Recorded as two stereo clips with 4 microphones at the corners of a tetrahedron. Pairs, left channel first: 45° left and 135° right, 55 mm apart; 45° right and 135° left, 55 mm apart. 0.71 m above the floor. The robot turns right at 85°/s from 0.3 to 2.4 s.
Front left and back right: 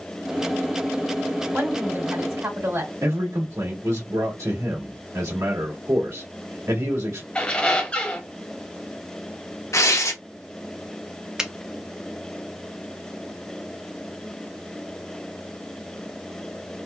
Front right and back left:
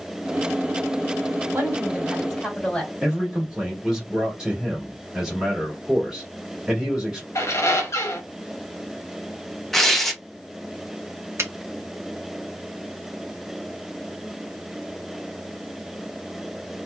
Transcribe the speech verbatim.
One kingdom had its capital F. Every complaint was brought to him, as a matter of course, and he was exp-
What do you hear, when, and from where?
1.5 s a woman speaking: 160° left, 1.9 m; by 2.9 s 125° right, 1.9 m
3.0 s a man speaking: 145° right, 1.7 m
7.3 s a squeak: 25° right, 0.9 m
9.7 s tearing paper: 40° left, 0.6 m
11.4 s a finger snap: 150° left, 0.6 m